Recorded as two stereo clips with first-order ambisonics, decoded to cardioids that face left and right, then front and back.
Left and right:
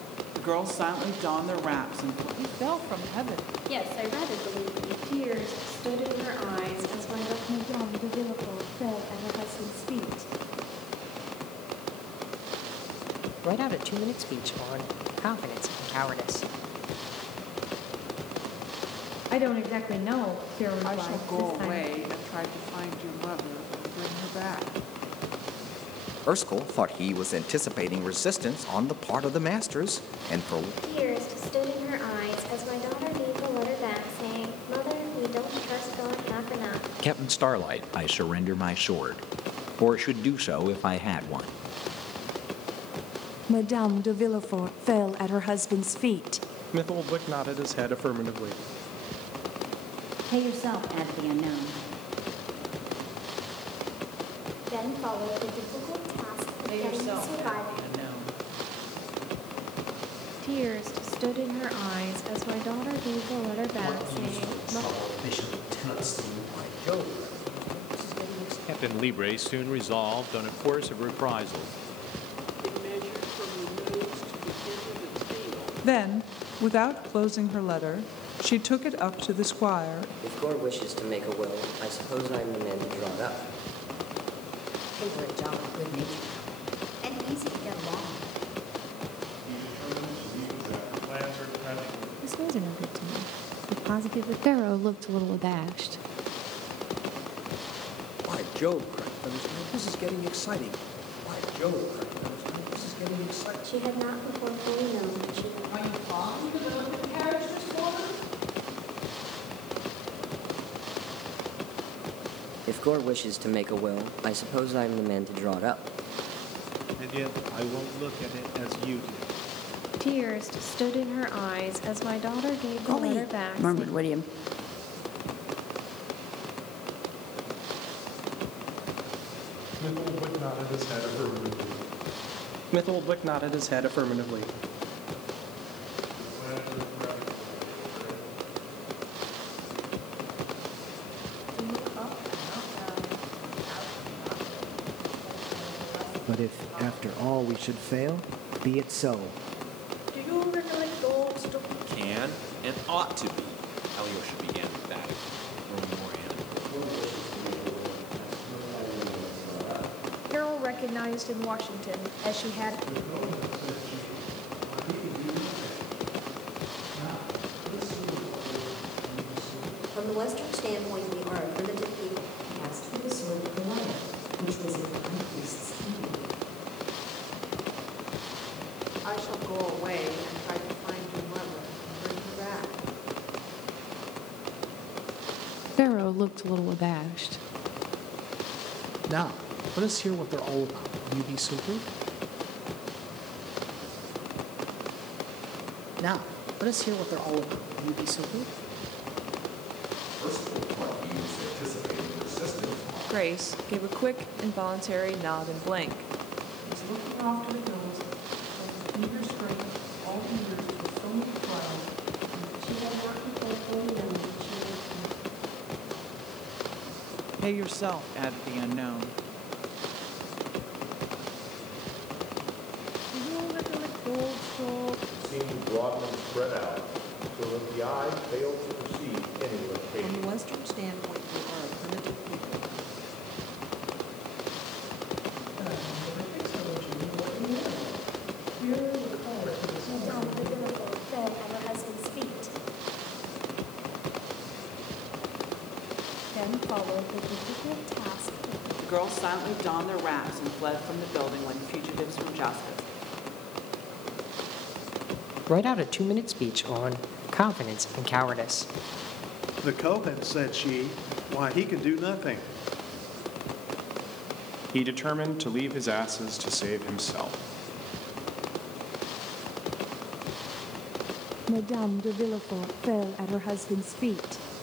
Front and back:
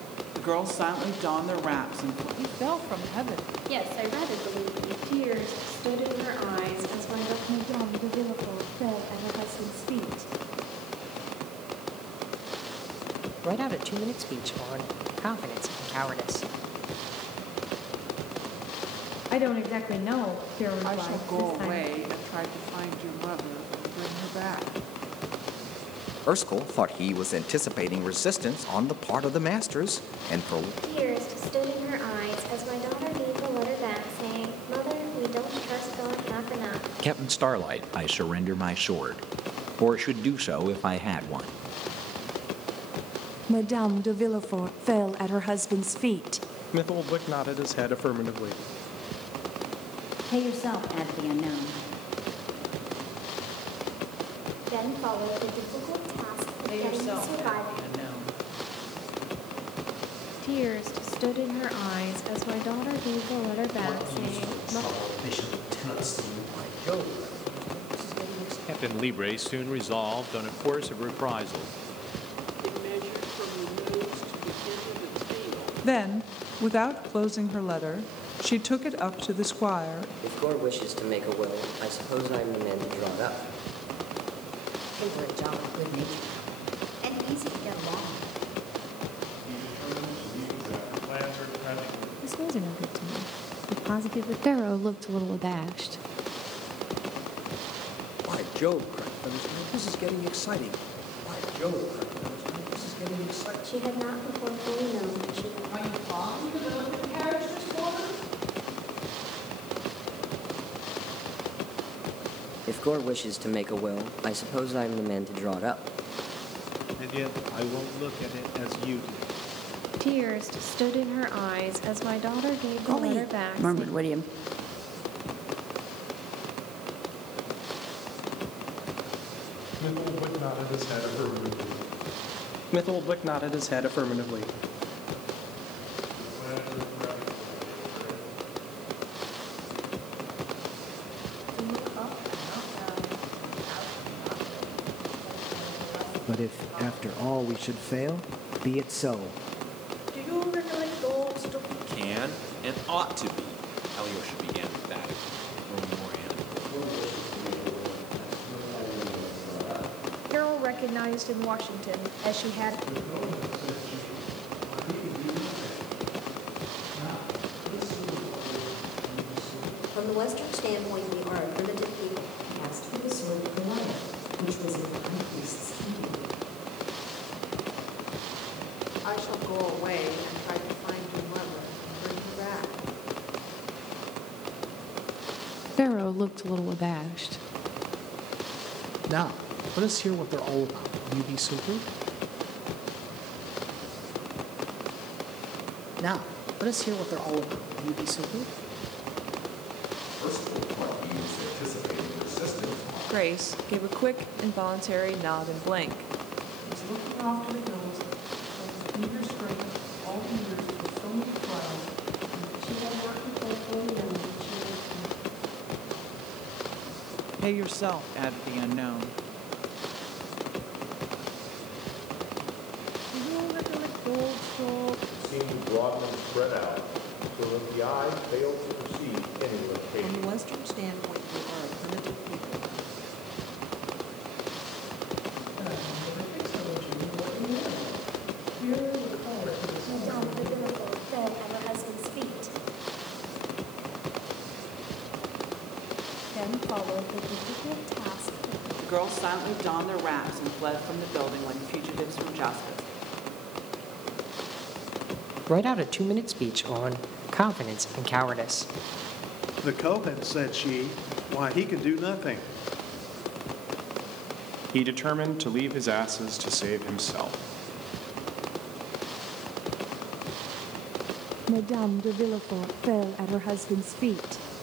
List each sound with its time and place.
0.4 s a woman speaking: 135° right, 1.8 m
2.4 s a woman speaking: 130° right, 1.2 m
3.7 s a woman speaking: 155° left, 2.5 m
5.0 s a woman speaking: 165° right, 3 m
7.5 s a woman speaking: 160° left, 1.7 m
13.4 s a man speaking: 100° left, 1.1 m
19.3 s a woman speaking: 50° left, 1.6 m
20.8 s a woman speaking: 150° left, 1.8 m
26.3 s a man speaking: 40° left, 0.7 m
30.8 s a woman speaking: 130° left, 3.5 m
37.0 s a man speaking: 125° left, 0.7 m
43.5 s a woman speaking: 100° left, 0.6 m
46.7 s a man speaking: 35° right, 0.8 m
50.3 s a woman speaking: 65° right, 1.7 m
54.7 s a woman speaking: straight behind, 4 m
56.7 s a woman speaking: 60° right, 3.5 m
60.4 s a woman speaking: 30° right, 1.2 m
63.8 s a man speaking: 60° left, 7.5 m
66.5 s a man speaking: 120° left, 3.5 m
68.7 s a man speaking: 80° left, 0.7 m
72.6 s a woman speaking: 165° right, 2.5 m
75.8 s a woman speaking: 80° left, 0.8 m
80.2 s a man speaking: 160° right, 3 m
85.0 s a woman speaking: 165° left, 3.5 m
89.5 s a man speaking: 110° right, 7 m
90.9 s a man speaking: 5° right, 5 m
92.2 s a woman speaking: 65° right, 0.8 m
94.5 s a woman speaking: 105° right, 0.5 m
98.3 s a man speaking: 35° left, 1.1 m
101.2 s a man speaking: 80° left, 3.5 m
103.6 s a woman speaking: 85° right, 3.5 m
105.7 s a woman speaking: 80° left, 5 m
112.7 s a man speaking: 90° right, 0.6 m
117.0 s a man speaking: 40° right, 1.0 m
120.0 s a woman speaking: 150° left, 1.2 m
122.8 s a woman speaking: 120° left, 0.7 m
129.8 s a man speaking: 10° left, 5 m
132.7 s a man speaking: 65° right, 1.4 m
136.2 s a man speaking: 35° left, 7.5 m
141.5 s a woman speaking: 155° right, 5.5 m
146.3 s a man speaking: 85° right, 0.6 m
150.1 s a woman speaking: 80° left, 3 m
151.7 s a man speaking: 120° right, 1.7 m
156.5 s a man speaking: 70° right, 6.5 m
160.3 s a woman speaking: 175° left, 1.6 m
162.8 s a man speaking: 110° right, 7.5 m
166.9 s a man speaking: 105° right, 6.5 m
169.9 s a woman speaking: straight ahead, 4 m
172.5 s a woman speaking: 5° left, 7.5 m
179.0 s a woman speaking: 5° left, 3.5 m
185.8 s a woman speaking: 80° left, 0.7 m
189.1 s a man speaking: 150° right, 1.0 m
196.0 s a man speaking: 115° right, 1.3 m
200.2 s a man speaking: 20° right, 9 m
203.1 s a woman speaking: 150° right, 1.0 m
206.6 s a woman speaking: 90° right, 5.5 m
212.6 s a woman speaking: 70° right, 6.5 m
217.4 s a woman speaking: 150° right, 0.6 m
223.1 s a woman speaking: 170° left, 0.9 m
225.1 s a man speaking: straight ahead, 3 m
230.0 s a woman speaking: 145° right, 1.5 m
235.6 s a woman speaking: 55° left, 6 m
239.9 s a woman speaking: 155° left, 4 m
246.3 s a woman speaking: 75° left, 2 m
248.8 s a woman speaking: 135° left, 2.5 m
255.5 s a man speaking: 120° left, 0.8 m
259.6 s a man speaking: 50° left, 1.7 m
264.7 s a man speaking: 175° right, 1.2 m
271.5 s a woman speaking: straight behind, 0.5 m